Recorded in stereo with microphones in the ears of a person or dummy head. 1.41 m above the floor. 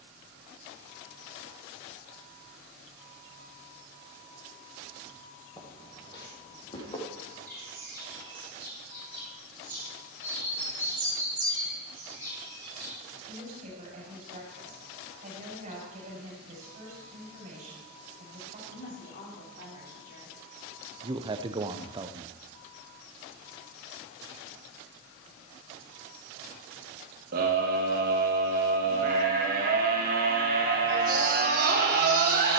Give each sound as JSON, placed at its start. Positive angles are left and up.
{"t": 5.6, "sound": "footsteps", "side_deg": 20, "distance_m": 3.0}
{"t": 7.5, "sound": "a bird", "side_deg": 15, "distance_m": 6.0}
{"t": 13.3, "sound": "a woman speaking", "side_deg": -45, "distance_m": 6.0}
{"t": 18.7, "sound": "a woman speaking", "side_deg": 45, "distance_m": 4.5}
{"t": 21.0, "sound": "a man speaking", "side_deg": -25, "distance_m": 0.6}
{"t": 27.3, "sound": "a scream", "side_deg": -50, "distance_m": 2.5}